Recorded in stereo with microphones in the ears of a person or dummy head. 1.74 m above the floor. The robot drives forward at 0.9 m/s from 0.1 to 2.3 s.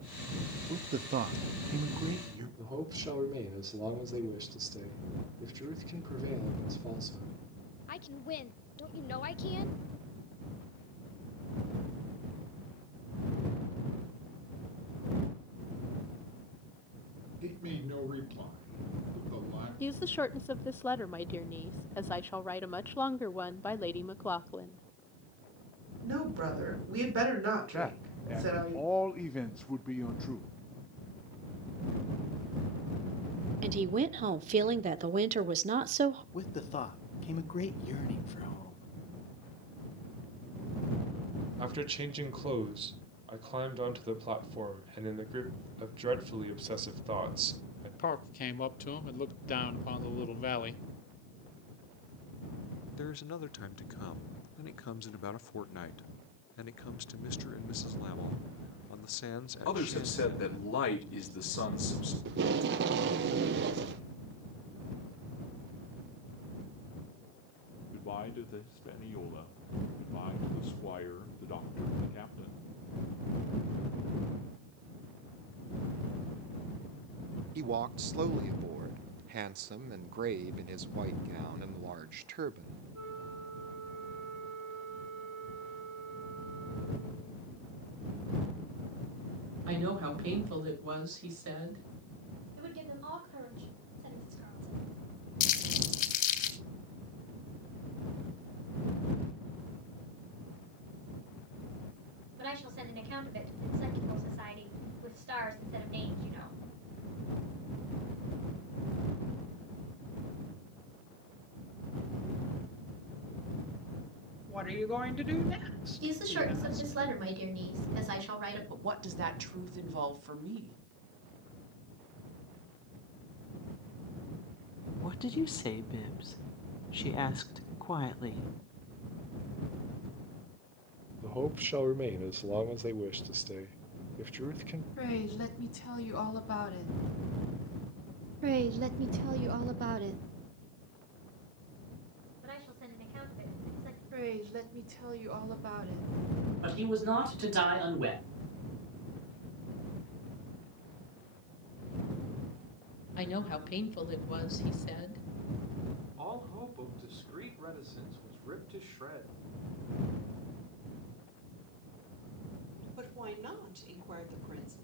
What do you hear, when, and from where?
0.7 s a man speaking: 30° right (ahead or behind), 0.8 m; by 2.5 s 25° right (ahead or behind), 1.0 m
2.6 s a man speaking: 20° right (ahead or behind), 4.5 m
7.9 s a woman speaking: 55° left (ahead or behind), 0.8 m
17.4 s a man speaking: 35° right (ahead or behind), 5 m
19.8 s a woman speaking: 15° left (ahead or behind), 0.6 m
26.0 s a woman speaking: 80° right, 6 m
27.7 s a man speaking: 10° left (ahead or behind), 0.6 m
33.6 s a woman speaking: 40° right (ahead or behind), 1.0 m
36.3 s a man speaking: 45° left (ahead or behind), 1.1 m
41.6 s a man speaking: 30° right (ahead or behind), 2.0 m
48.0 s a man speaking: 50° left (ahead or behind), 1.0 m
53.0 s a man speaking: 75° left (ahead or behind), 0.6 m
59.6 s a man speaking: 70° left (ahead or behind), 2 m
62.2 s tape being pulled: 65° right (ahead or behind), 1.2 m
67.9 s a man speaking: 40° left (ahead or behind), 0.8 m
77.5 s a man speaking: 45° right (ahead or behind), 0.5 m
82.9 s a flute: 75° right (ahead or behind), 8 m
89.7 s a woman speaking: 85° right, 7.5 m
92.6 s a woman speaking: 85° right, 8.5 m
95.4 s crumpling: 50° left (ahead or behind), 2.5 m
102.4 s a woman speaking: 65° right (ahead or behind), 9 m
114.5 s a woman speaking: centre (ahead or behind), 3.5 m
116.0 s a woman speaking: 80° right, 6 m
118.7 s a woman speaking: 70° right (ahead or behind), 2.5 m
125.0 s a woman speaking: 20° left (ahead or behind), 0.8 m
131.2 s a man speaking: 5° right (ahead or behind), 1.2 m
135.0 s a woman speaking: 65° left (ahead or behind), 2 m
138.4 s a woman speaking: 50° right (ahead or behind), 0.7 m
142.4 s a woman speaking: 55° right (ahead or behind), 1.8 m
144.1 s a woman speaking: 50° right (ahead or behind), 1.6 m
146.6 s a man speaking: 65° right (ahead or behind), 9.5 m
153.2 s a woman speaking: 50° left (ahead or behind), 2.5 m
156.2 s a man speaking: 30° right (ahead or behind), 3.5 m
163.0 s a woman speaking: 40° right (ahead or behind), 4.5 m